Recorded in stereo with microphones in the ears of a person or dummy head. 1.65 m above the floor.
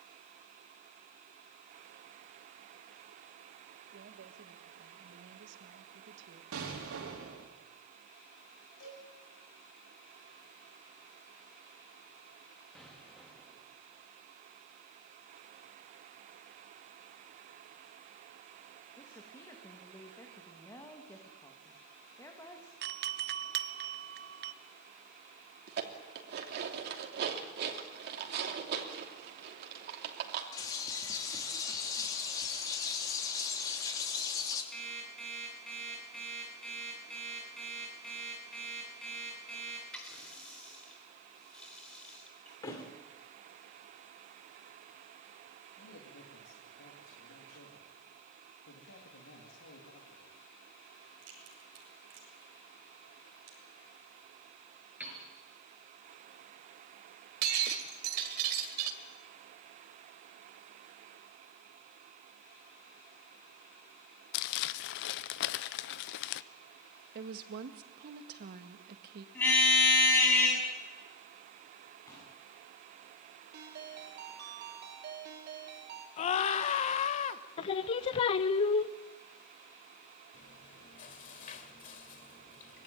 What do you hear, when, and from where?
3.9 s a woman speaking: 65° right (ahead or behind), 2.5 m
6.5 s an explosion: 80° right, 4 m
8.8 s a cowbell: 55° left (ahead or behind), 9.5 m
12.8 s an explosion: 5° left (ahead or behind), 2.5 m
19.0 s a woman speaking: 20° left (ahead or behind), 2 m
22.8 s a doorbell: 50° right (ahead or behind), 0.7 m
25.7 s dishes clattering: 55° right (ahead or behind), 3 m
30.5 s a bird: 20° left (ahead or behind), 3.5 m
34.7 s an alarm clock: 5° left (ahead or behind), 8.5 m
39.9 s a running tap: 10° left (ahead or behind), 4 m
42.6 s a thud: 25° left (ahead or behind), 2.5 m
45.8 s a man speaking: 70° left (ahead or behind), 3.5 m
51.2 s a crack: 60° right (ahead or behind), 4.5 m
55.0 s a piano: 5° right (ahead or behind), 6 m
57.4 s breaking glass: 55° right (ahead or behind), 2.5 m
64.3 s crumpling: 60° left (ahead or behind), 0.6 m
67.2 s a woman speaking: 55° right (ahead or behind), 1.9 m
69.3 s a car horn: 15° left (ahead or behind), 7 m
72.1 s a pop: 25° left (ahead or behind), 8 m
73.5 s a ringtone: 55° right (ahead or behind), 3 m
76.2 s a scream: 40° left (ahead or behind), 1.1 m
77.6 s singing: 30° left (ahead or behind), 0.6 m
80.3 s chewing: 45° left (ahead or behind), 2.0 m